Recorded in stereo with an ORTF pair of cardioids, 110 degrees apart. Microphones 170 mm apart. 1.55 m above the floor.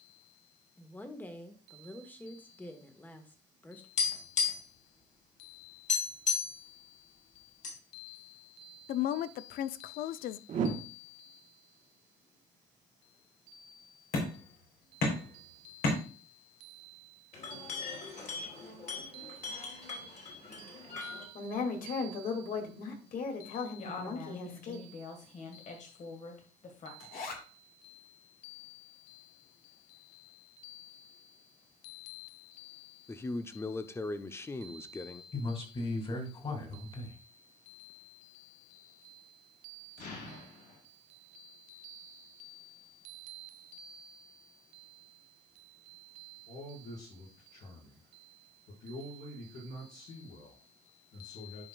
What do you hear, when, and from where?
0.8 s a woman speaking: 10° left, 1.6 m
4.0 s tapping: 50° left, 3 m
8.9 s a woman speaking: 65° left, 0.6 m
10.5 s a whoosh: 55° right, 1.4 m
14.1 s hammering: 70° left, 3.5 m
17.3 s a clink: 50° left, 3 m
21.4 s a woman speaking: 60° left, 2.5 m
23.8 s a woman speaking: 45° left, 2 m
27.0 s a zipper: 65° left, 1.9 m
33.1 s a man speaking: 15° left, 0.7 m
35.3 s a man speaking: 35° left, 3 m
40.0 s an explosion: 60° left, 3.5 m
46.5 s a man speaking: 70° left, 4.5 m